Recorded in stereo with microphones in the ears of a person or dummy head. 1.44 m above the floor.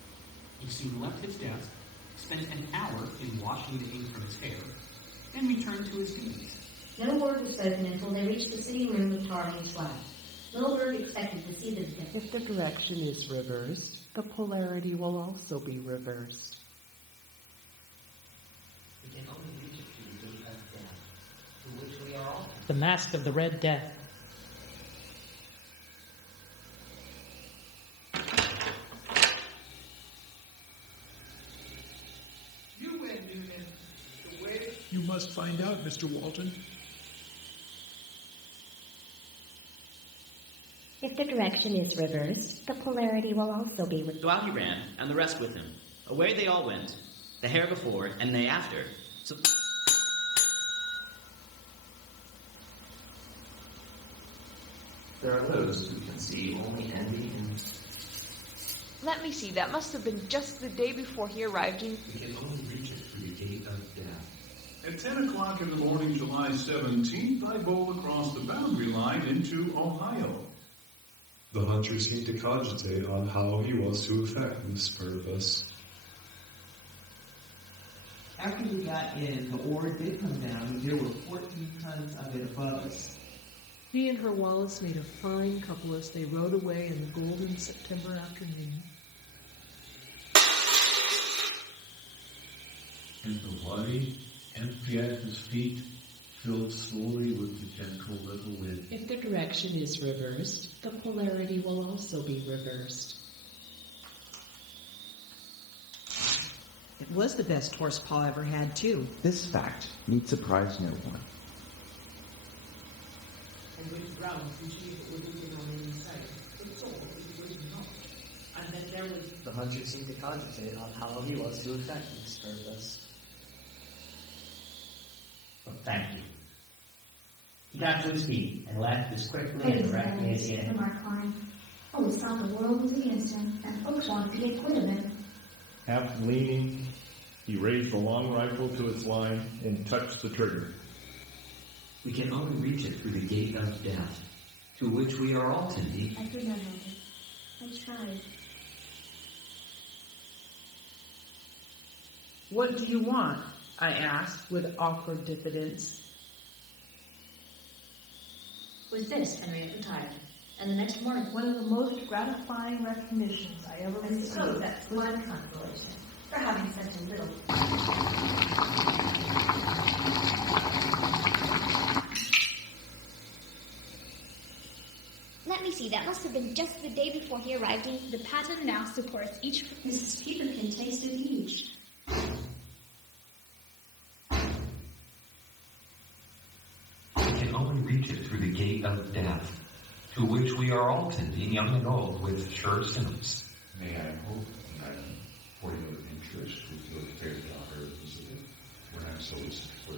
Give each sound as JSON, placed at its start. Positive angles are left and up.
{"t": 0.6, "sound": "a man speaking", "side_deg": 20, "distance_m": 2.5}
{"t": 7.0, "sound": "a woman speaking", "side_deg": -20, "distance_m": 6.5}
{"t": 12.1, "sound": "a woman speaking", "side_deg": -15, "distance_m": 0.9}
{"t": 19.0, "sound": "a man speaking", "side_deg": -25, "distance_m": 7.5}
{"t": 22.7, "sound": "a man speaking", "side_deg": 30, "distance_m": 0.8}
{"t": 28.1, "sound": "a sliding door", "side_deg": -45, "distance_m": 0.9}
{"t": 32.8, "sound": "a woman speaking", "side_deg": -70, "distance_m": 4.5}
{"t": 34.9, "sound": "a man speaking", "side_deg": 80, "distance_m": 1.0}
{"t": 41.0, "sound": "a woman speaking", "side_deg": -10, "distance_m": 1.4}
{"t": 44.2, "sound": "a man speaking", "side_deg": -70, "distance_m": 1.5}
{"t": 49.4, "sound": "a buzzer", "side_deg": 40, "distance_m": 1.3}
{"t": 55.2, "sound": "a man speaking", "side_deg": -50, "distance_m": 4.5}
{"t": 57.6, "sound": "keys jangling", "side_deg": -35, "distance_m": 4.5}
{"t": 59.0, "sound": "a woman speaking", "side_deg": 10, "distance_m": 0.8}
{"t": 62.1, "sound": "a man speaking", "side_deg": -85, "distance_m": 3.5}
{"t": 64.8, "sound": "a man speaking", "side_deg": -80, "distance_m": 4.5}
{"t": 71.5, "sound": "a man speaking", "side_deg": -75, "distance_m": 3.5}
{"t": 78.4, "sound": "a woman speaking", "side_deg": 20, "distance_m": 7.0}
{"t": 83.9, "sound": "a woman speaking", "side_deg": 75, "distance_m": 0.7}
{"t": 90.3, "sound": "crushing", "side_deg": -50, "distance_m": 2.0}
{"t": 93.2, "sound": "a man speaking", "side_deg": 15, "distance_m": 6.5}
{"t": 98.9, "sound": "a woman speaking", "side_deg": -55, "distance_m": 1.5}
{"t": 104.0, "sound": "tearing paper", "side_deg": -80, "distance_m": 2.5}
{"t": 107.0, "sound": "a man speaking", "side_deg": 70, "distance_m": 0.6}
{"t": 109.2, "sound": "a man speaking", "side_deg": 60, "distance_m": 0.6}
{"t": 113.8, "sound": "a woman speaking", "side_deg": -40, "distance_m": 4.0}
{"t": 119.4, "sound": "a man speaking", "side_deg": -15, "distance_m": 2.5}
{"t": 125.7, "sound": "a man speaking", "side_deg": -10, "distance_m": 4.5}
{"t": 129.6, "sound": "a woman speaking", "side_deg": -35, "distance_m": 6.5}
{"t": 135.9, "sound": "a man speaking", "side_deg": -40, "distance_m": 1.2}
{"t": 142.0, "sound": "a man speaking", "side_deg": -75, "distance_m": 3.5}
{"t": 146.2, "sound": "a woman speaking", "side_deg": 25, "distance_m": 3.0}
{"t": 152.5, "sound": "a woman speaking", "side_deg": 20, "distance_m": 1.1}
{"t": 158.9, "sound": "a woman speaking", "side_deg": -80, "distance_m": 4.5}
{"t": 161.3, "sound": "a woman speaking", "side_deg": 20, "distance_m": 2.5}
{"t": 164.0, "sound": "a woman speaking", "side_deg": -15, "distance_m": 7.0}
{"t": 167.5, "sound": "boiling", "side_deg": 20, "distance_m": 0.6}
{"t": 172.1, "sound": "a splash", "side_deg": 0, "distance_m": 2.5}
{"t": 175.5, "sound": "a woman speaking", "side_deg": -40, "distance_m": 1.0}
{"t": 178.1, "sound": "a woman speaking", "side_deg": 40, "distance_m": 1.3}
{"t": 179.8, "sound": "a woman speaking", "side_deg": -55, "distance_m": 3.5}
{"t": 182.1, "sound": "knocking", "side_deg": -20, "distance_m": 8.5}
{"t": 187.2, "sound": "a man speaking", "side_deg": 15, "distance_m": 7.5}
{"t": 193.7, "sound": "a man speaking", "side_deg": -25, "distance_m": 7.5}